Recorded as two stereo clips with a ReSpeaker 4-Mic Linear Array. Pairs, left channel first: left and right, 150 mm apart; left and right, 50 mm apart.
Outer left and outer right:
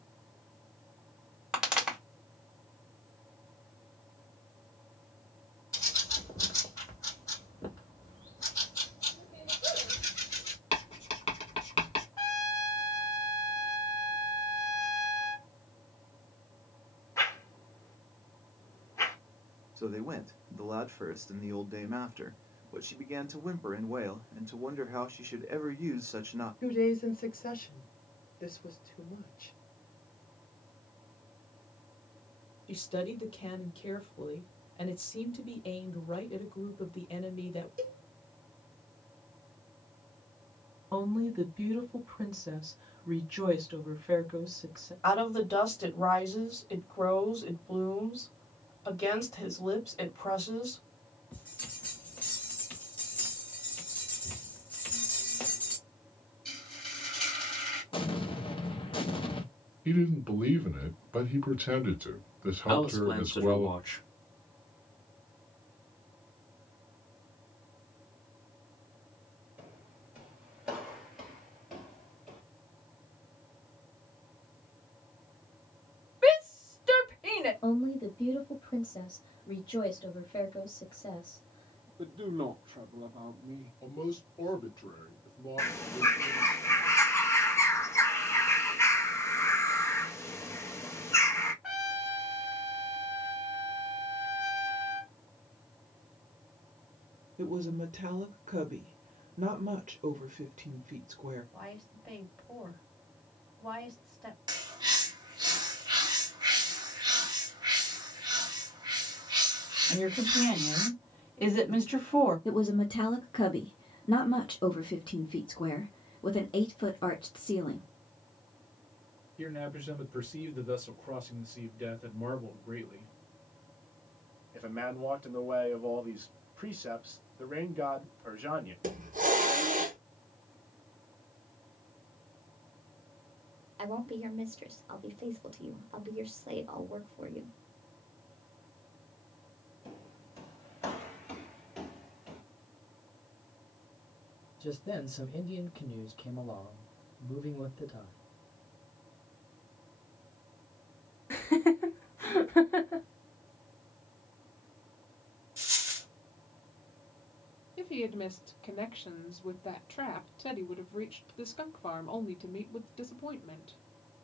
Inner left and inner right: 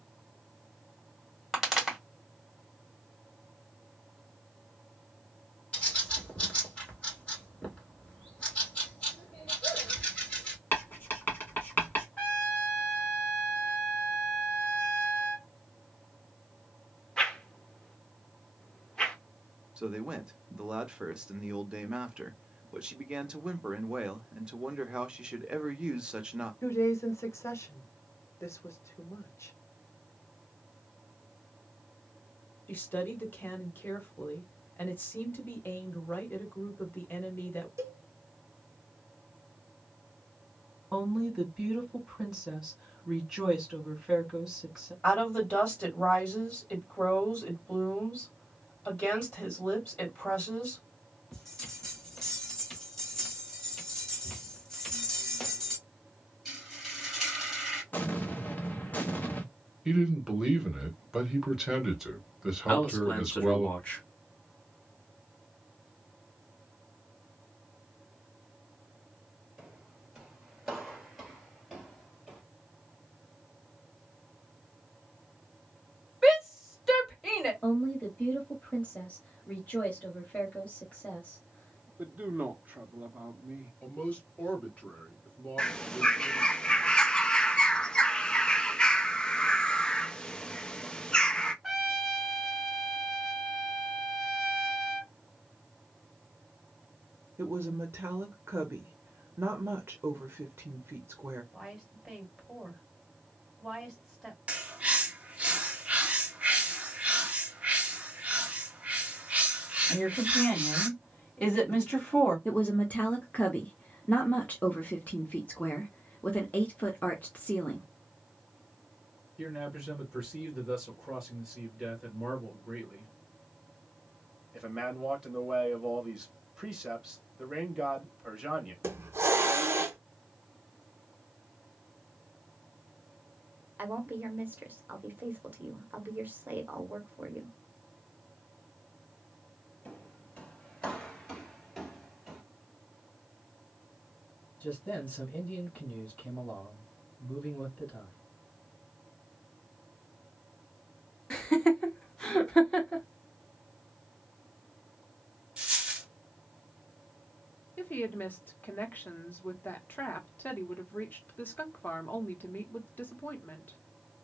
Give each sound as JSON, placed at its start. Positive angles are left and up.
{"t": 1.5, "sound": "a pop", "side_deg": -5, "distance_m": 1.6}
{"t": 5.7, "sound": "a bird", "side_deg": 25, "distance_m": 1.5}
{"t": 10.7, "sound": "writing", "side_deg": 45, "distance_m": 1.5}
{"t": 12.2, "sound": "a trumpet", "side_deg": 30, "distance_m": 1.7}
{"t": 17.2, "sound": "a whoosh", "side_deg": 20, "distance_m": 0.6}
{"t": 19.8, "sound": "a man speaking", "side_deg": -20, "distance_m": 0.6}
{"t": 26.6, "sound": "a woman speaking", "side_deg": 85, "distance_m": 0.7}
{"t": 32.7, "sound": "a woman speaking", "side_deg": 40, "distance_m": 1.1}
{"t": 37.8, "sound": "a cowbell", "side_deg": -85, "distance_m": 0.5}
{"t": 40.9, "sound": "a woman speaking", "side_deg": -10, "distance_m": 1.7}
{"t": 45.0, "sound": "a woman speaking", "side_deg": 25, "distance_m": 1.9}
{"t": 51.3, "sound": "a bell", "side_deg": 10, "distance_m": 0.9}
{"t": 56.5, "sound": "frying", "side_deg": 5, "distance_m": 2.0}
{"t": 57.9, "sound": "an explosion", "side_deg": 40, "distance_m": 0.6}
{"t": 59.9, "sound": "a man speaking", "side_deg": -10, "distance_m": 1.1}
{"t": 62.7, "sound": "a man speaking", "side_deg": 30, "distance_m": 1.5}
{"t": 69.6, "sound": "footsteps", "side_deg": -10, "distance_m": 1.6}
{"t": 76.2, "sound": "a shout", "side_deg": 0, "distance_m": 1.8}
{"t": 77.6, "sound": "a woman speaking", "side_deg": 30, "distance_m": 1.0}
{"t": 82.0, "sound": "a man speaking", "side_deg": -35, "distance_m": 0.7}
{"t": 83.8, "sound": "a man speaking", "side_deg": 30, "distance_m": 1.1}
{"t": 85.6, "sound": "a bird", "side_deg": 20, "distance_m": 0.5}
{"t": 91.6, "sound": "a trumpet", "side_deg": -5, "distance_m": 1.0}
{"t": 97.4, "sound": "a woman speaking", "side_deg": -60, "distance_m": 0.6}
{"t": 101.5, "sound": "a woman speaking", "side_deg": 0, "distance_m": 1.9}
{"t": 104.5, "sound": "a bird", "side_deg": -30, "distance_m": 0.6}
{"t": 109.9, "sound": "a woman speaking", "side_deg": 20, "distance_m": 1.4}
{"t": 112.5, "sound": "a woman speaking", "side_deg": 35, "distance_m": 0.7}
{"t": 119.4, "sound": "a man speaking", "side_deg": -15, "distance_m": 1.8}
{"t": 124.5, "sound": "a man speaking", "side_deg": -10, "distance_m": 1.3}
{"t": 128.8, "sound": "a hiss", "side_deg": -65, "distance_m": 0.5}
{"t": 133.8, "sound": "a woman speaking", "side_deg": -45, "distance_m": 0.8}
{"t": 139.8, "sound": "footsteps", "side_deg": 30, "distance_m": 1.9}
{"t": 144.6, "sound": "a man speaking", "side_deg": 30, "distance_m": 1.8}
{"t": 151.3, "sound": "laughter", "side_deg": 15, "distance_m": 0.9}
{"t": 155.6, "sound": "a dropped coin", "side_deg": -20, "distance_m": 1.3}
{"t": 157.8, "sound": "a woman speaking", "side_deg": 40, "distance_m": 0.8}